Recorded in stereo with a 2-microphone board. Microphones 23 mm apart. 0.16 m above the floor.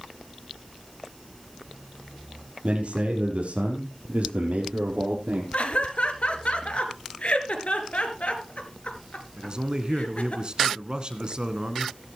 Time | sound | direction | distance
2.6 | a man speaking | 55° right (ahead or behind) | 5 m
5.5 | laughter | 60° left (ahead or behind) | 3 m
9.4 | a man speaking | 40° right (ahead or behind) | 1.8 m